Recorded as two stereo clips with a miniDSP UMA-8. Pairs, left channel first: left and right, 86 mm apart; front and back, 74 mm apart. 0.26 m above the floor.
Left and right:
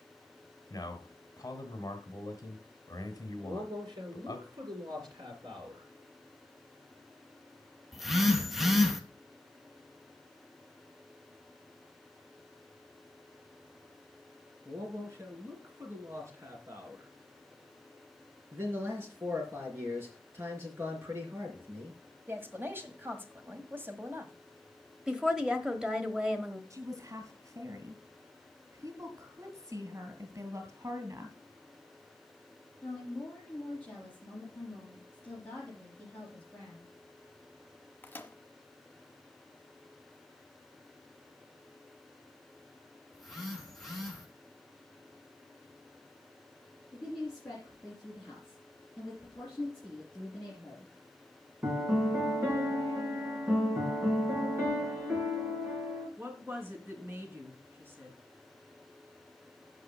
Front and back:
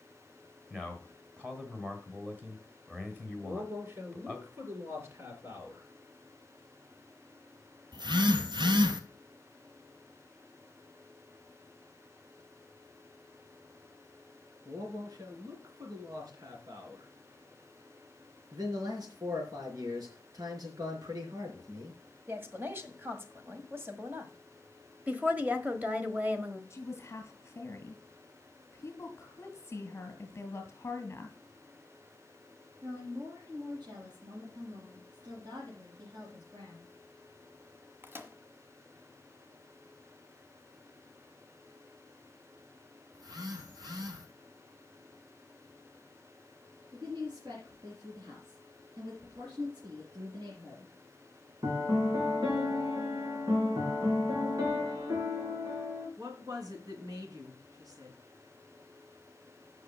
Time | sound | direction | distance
0.7 | a man speaking | 125° left | 2 m
3.4 | a man speaking | 125° right | 3.5 m
7.9 | a phone buzzing | straight behind | 1.1 m
14.7 | a man speaking | 145° right | 3.5 m
18.5 | a man speaking | 150° right | 4 m
22.3 | a woman speaking | 140° right | 1.7 m
25.1 | a woman speaking | 155° right | 1.2 m
26.7 | a woman speaking | 50° right | 2.5 m
32.8 | a woman speaking | 165° left | 6.5 m
38.0 | a microwave | 145° left | 0.9 m
43.1 | a phone buzzing | straight behind | 2.5 m
46.9 | a woman speaking | 170° left | 4 m
51.6 | a piano | 150° right | 4.5 m
56.2 | a woman speaking | 150° right | 3 m